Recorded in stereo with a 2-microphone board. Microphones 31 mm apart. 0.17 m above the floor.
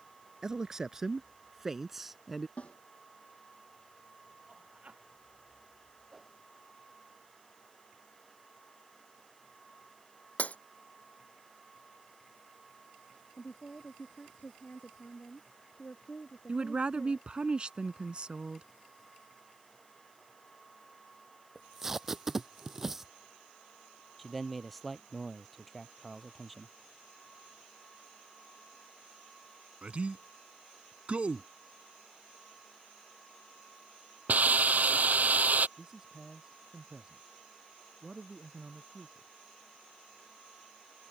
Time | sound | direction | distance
0.4 | a man speaking | 20° right (ahead or behind) | ?
2.6 | a snare drum | 40° left (ahead or behind) | ?
4.5 | a man speaking | 35° right (ahead or behind) | ?
6.1 | a whoosh | centre (ahead or behind) | ?
10.4 | breaking glass | 45° left (ahead or behind) | ?
13.4 | a woman speaking | 55° left (ahead or behind) | ?
16.5 | a woman speaking | 35° right (ahead or behind) | ?
21.6 | tape being pulled | 10° right (ahead or behind) | ?
24.2 | a man speaking | centre (ahead or behind) | ?
29.8 | a man speaking | 40° right (ahead or behind) | ?
34.3 | a hiss | 55° right (ahead or behind) | ?
35.8 | a man speaking | 15° right (ahead or behind) | ?